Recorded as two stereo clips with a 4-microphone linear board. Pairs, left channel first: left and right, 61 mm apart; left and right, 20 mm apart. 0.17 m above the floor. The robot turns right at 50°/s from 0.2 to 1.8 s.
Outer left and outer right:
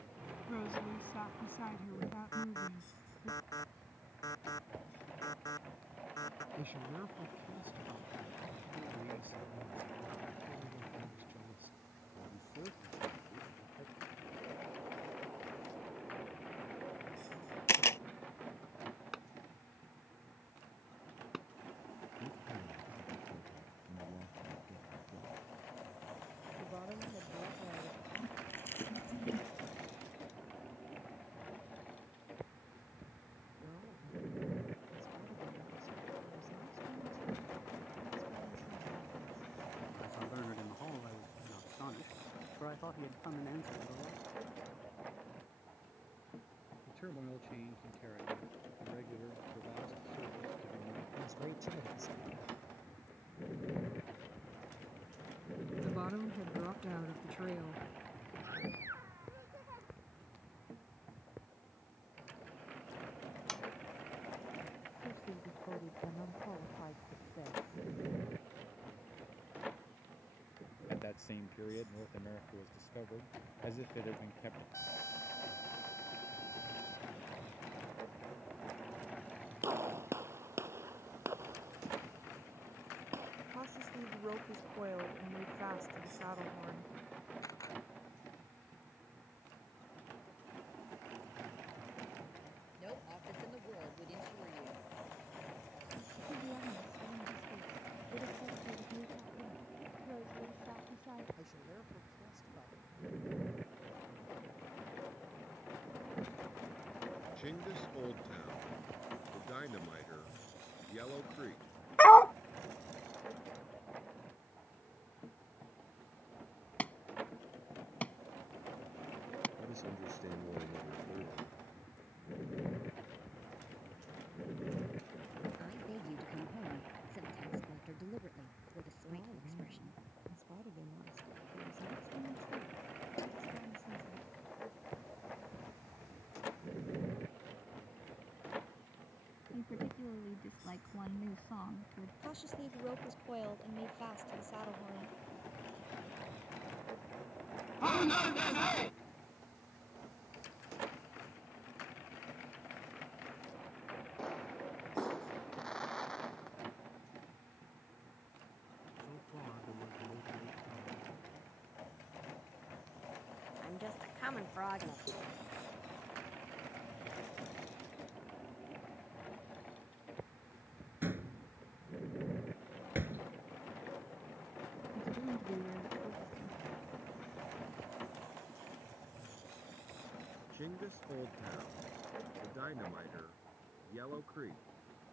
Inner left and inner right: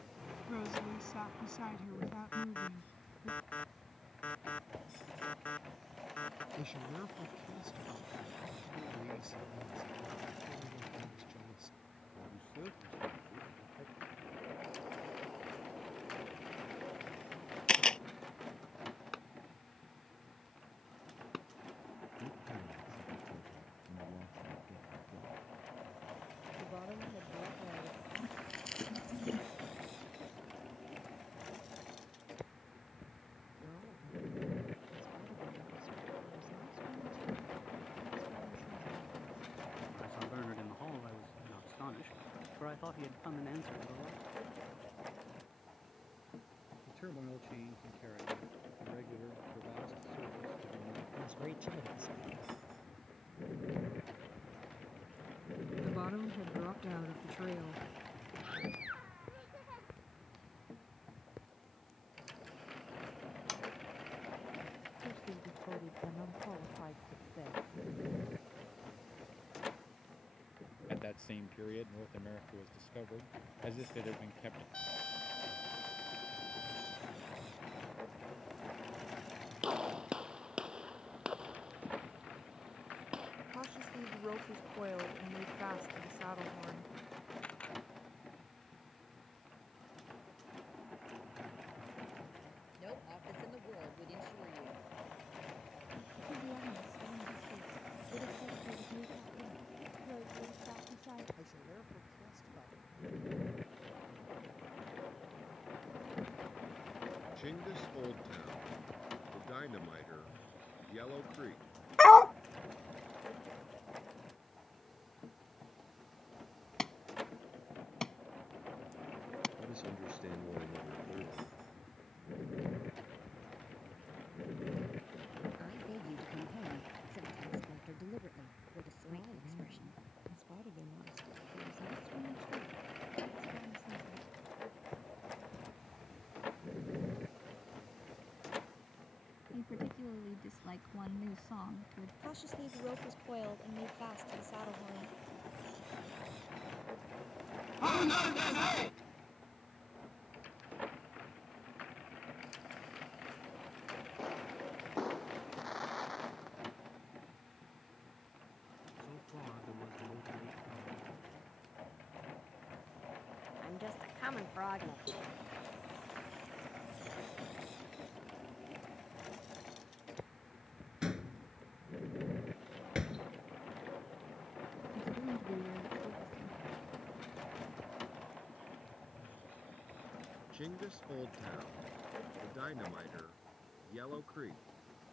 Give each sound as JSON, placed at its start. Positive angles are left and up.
{"t": 0.5, "sound": "a woman speaking", "azimuth_deg": 30}
{"t": 2.3, "sound": "an alarm", "side_deg": 85}
{"t": 6.5, "sound": "a man speaking", "side_deg": -35}
{"t": 12.2, "sound": "a man speaking", "side_deg": 80}
{"t": 14.2, "sound": "an explosion", "side_deg": -25}
{"t": 17.7, "sound": "a camera shutter", "side_deg": 50}
{"t": 19.1, "sound": "a clap", "side_deg": -5}
{"t": 22.2, "sound": "a man speaking", "side_deg": -25}
{"t": 26.6, "sound": "a woman speaking", "side_deg": -20}
{"t": 28.1, "sound": "crushing", "side_deg": 40}
{"t": 33.6, "sound": "a woman speaking", "side_deg": -55}
{"t": 39.9, "sound": "a man speaking", "side_deg": 65}
{"t": 46.9, "sound": "a man speaking", "side_deg": 10}
{"t": 51.1, "sound": "a man speaking", "side_deg": -75}
{"t": 55.8, "sound": "a woman speaking", "side_deg": -15}
{"t": 58.4, "sound": "a scream", "side_deg": -50}
{"t": 63.5, "sound": "tapping", "side_deg": 10}
{"t": 65.0, "sound": "a woman speaking", "side_deg": 60}
{"t": 70.9, "sound": "a man speaking", "side_deg": 55}
{"t": 74.7, "sound": "a trumpet", "side_deg": 55}
{"t": 79.6, "sound": "a gunshot", "side_deg": -50}
{"t": 83.5, "sound": "a woman speaking", "side_deg": -55}
{"t": 87.4, "sound": "a camera shutter", "side_deg": 70}
{"t": 92.8, "sound": "a woman speaking", "side_deg": -5}
{"t": 96.2, "sound": "a woman speaking", "side_deg": -10}
{"t": 100.1, "sound": "a woman speaking", "side_deg": -20}
{"t": 101.4, "sound": "a man speaking", "side_deg": -5}
{"t": 107.4, "sound": "a man speaking", "side_deg": 15}
{"t": 112.0, "sound": "a dog barking", "side_deg": 25}
{"t": 116.8, "sound": "an alarm", "side_deg": 25}
{"t": 119.6, "sound": "a man speaking", "side_deg": -65}
{"t": 125.6, "sound": "a woman speaking", "side_deg": 0}
{"t": 129.0, "sound": "a woman speaking", "side_deg": -50}
{"t": 133.2, "sound": "a snare drum", "side_deg": 65}
{"t": 139.5, "sound": "a woman speaking", "side_deg": 25}
{"t": 142.2, "sound": "a woman speaking", "side_deg": -5}
{"t": 147.8, "sound": "a shout", "side_deg": 15}
{"t": 154.2, "sound": "a pop", "side_deg": 10}
{"t": 159.0, "sound": "a man speaking", "side_deg": 45}
{"t": 163.6, "sound": "a woman speaking", "side_deg": 5}
{"t": 165.1, "sound": "a cowbell", "side_deg": -70}
{"t": 171.0, "sound": "a door slam", "side_deg": -40}
{"t": 174.9, "sound": "a woman speaking", "side_deg": 5}
{"t": 180.5, "sound": "a man speaking", "side_deg": -45}